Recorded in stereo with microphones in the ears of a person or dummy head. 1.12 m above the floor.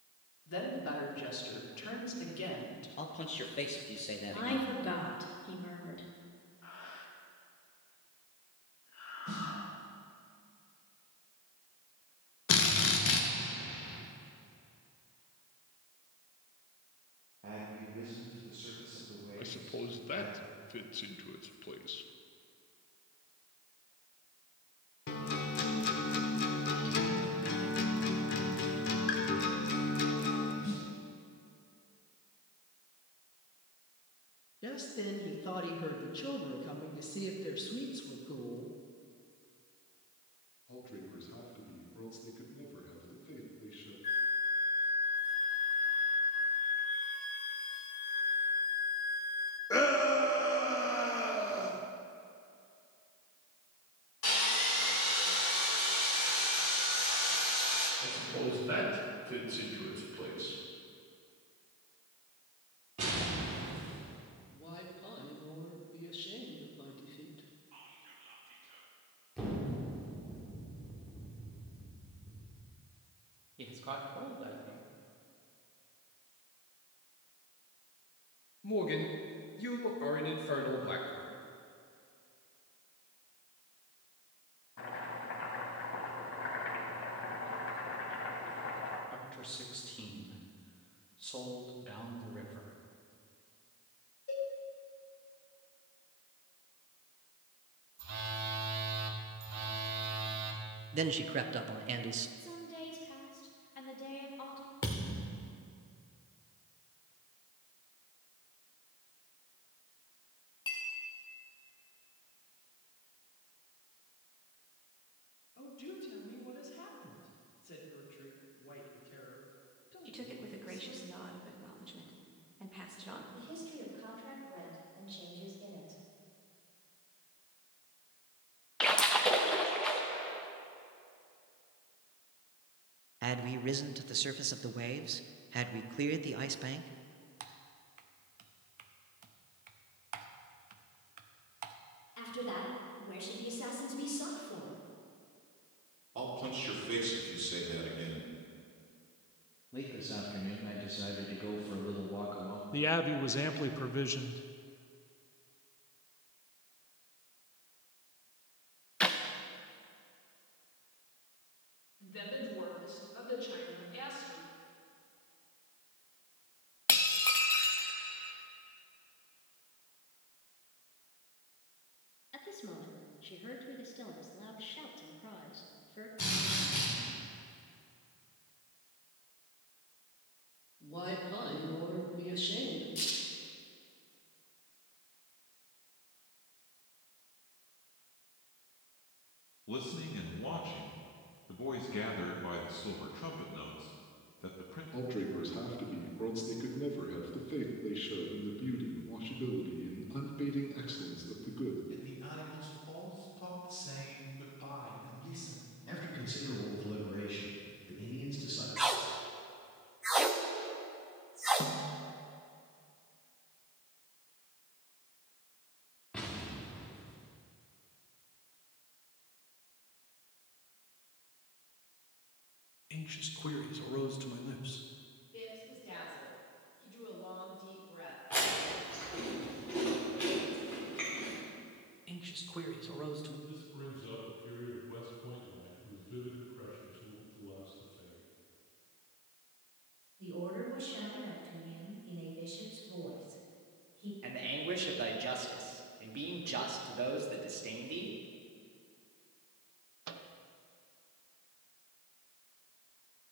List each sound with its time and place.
0.5 s a woman speaking: 80° left, 2 m
3.0 s a man speaking: 35° left (ahead or behind), 1.1 m
4.3 s a woman speaking: 40° left (ahead or behind), 2.5 m
6.6 s breathing: 85° left, 1.1 m
9.3 s a snare drum: 40° right (ahead or behind), 3 m
12.5 s a drill: 60° left (ahead or behind), 1.2 m
17.4 s a man speaking: 45° right (ahead or behind), 2 m
19.4 s a man speaking: 40° left (ahead or behind), 1.0 m
25.1 s a guitar: 45° left (ahead or behind), 1.0 m
30.6 s a snare drum: 75° left (ahead or behind), 3.5 m
34.6 s a woman speaking: 25° left (ahead or behind), 1.3 m
40.7 s a man speaking: 65° left (ahead or behind), 3 m
44.0 s a flute: 45° left (ahead or behind), 0.6 m
49.7 s a shout: 15° left (ahead or behind), 2 m
54.2 s sawing: 65° left (ahead or behind), 4 m
58.0 s a man speaking: 15° right (ahead or behind), 5 m
63.0 s an explosion: 40° right (ahead or behind), 3 m
64.5 s a woman speaking: 25° left (ahead or behind), 1.7 m
67.7 s whispering: 40° right (ahead or behind), 1.9 m
69.4 s an explosion: centre (ahead or behind), 2 m
73.6 s a man speaking: 30° right (ahead or behind), 2.0 m
78.6 s a man speaking: 55° left (ahead or behind), 1.5 m
84.8 s chopping: 65° left (ahead or behind), 1.9 m
89.1 s a man speaking: 5° left (ahead or behind), 2 m
94.3 s a cowbell: 60° left (ahead or behind), 2.5 m
98.0 s a phone buzzing: 80° right, 1.4 m
100.9 s a man speaking: 35° right (ahead or behind), 0.8 m
102.4 s a woman speaking: 45° left (ahead or behind), 2.0 m
104.8 s a thud: 20° left (ahead or behind), 0.8 m
110.7 s a clink: 25° left (ahead or behind), 1.4 m
115.6 s a woman speaking: 50° left (ahead or behind), 2.5 m
120.0 s a woman speaking: centre (ahead or behind), 1.7 m
123.3 s a woman speaking: 30° right (ahead or behind), 4 m
128.8 s a splash: 5° left (ahead or behind), 0.9 m
133.2 s a man speaking: 50° right (ahead or behind), 0.7 m
137.4 s typing on a keyboard: 40° right (ahead or behind), 0.6 m
142.2 s a woman speaking: 80° left, 3 m
146.2 s a man speaking: 40° right (ahead or behind), 2.5 m
149.7 s a man speaking: 15° left (ahead or behind), 1.3 m
152.7 s a man speaking: 15° left (ahead or behind), 0.5 m
159.0 s a clap: 5° left (ahead or behind), 0.6 m
162.0 s a woman speaking: 65° left (ahead or behind), 4.5 m
166.9 s dishes clattering: 15° left (ahead or behind), 0.8 m
172.3 s a woman speaking: 35° left (ahead or behind), 2 m
176.2 s a drill: 50° left (ahead or behind), 3.5 m
180.8 s a woman speaking: 20° left (ahead or behind), 3 m
182.9 s a crack: 55° left (ahead or behind), 5 m
189.7 s a man speaking: 70° left (ahead or behind), 1.2 m
194.9 s a man speaking: 35° left (ahead or behind), 2 m
201.9 s a man speaking: 35° left (ahead or behind), 4 m
205.9 s a man speaking: 25° left (ahead or behind), 5 m
208.8 s tape being pulled: centre (ahead or behind), 0.7 m
211.6 s a snare drum: 25° left (ahead or behind), 0.7 m
216.1 s an explosion: 5° left (ahead or behind), 0.6 m
222.9 s a man speaking: 60° left (ahead or behind), 1.2 m
225.3 s a woman speaking: 30° left (ahead or behind), 3.5 m
228.3 s chewing: 10° left (ahead or behind), 4.5 m
232.1 s a man speaking: centre (ahead or behind), 1.3 m
233.5 s a man speaking: 85° left, 3.5 m
240.2 s a woman speaking: 60° right (ahead or behind), 4.5 m
244.2 s a man speaking: 50° right (ahead or behind), 1.7 m
250.1 s a microwave: 85° right, 0.8 m